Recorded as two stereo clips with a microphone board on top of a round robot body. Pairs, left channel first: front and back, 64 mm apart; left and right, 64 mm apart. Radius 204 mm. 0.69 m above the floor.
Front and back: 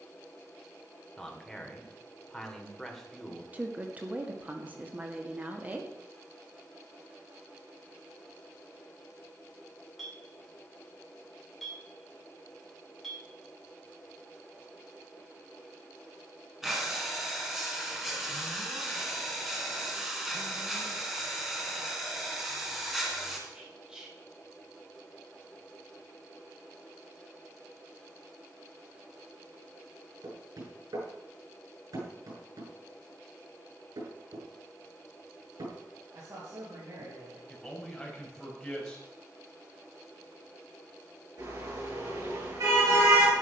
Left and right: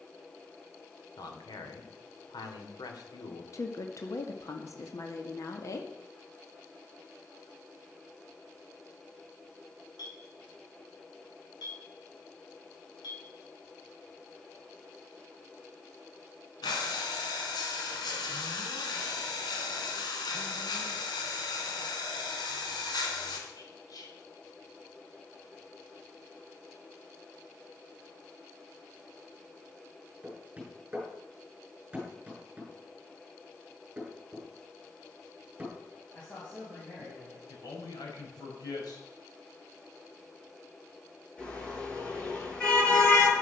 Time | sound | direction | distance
1.2 | a man speaking | 90° left | 3 m
3.5 | a woman speaking | 120° left | 2 m
10.0 | a clink | 95° left | 6 m
16.6 | breathing | 95° left | 2.5 m
23.5 | whispering | 105° left | 4.5 m
30.2 | knocking | 160° right | 7 m
36.1 | a man speaking | 150° left | 6 m
37.5 | a man speaking | 85° left | 6.5 m
41.4 | a car horn | 160° left | 9 m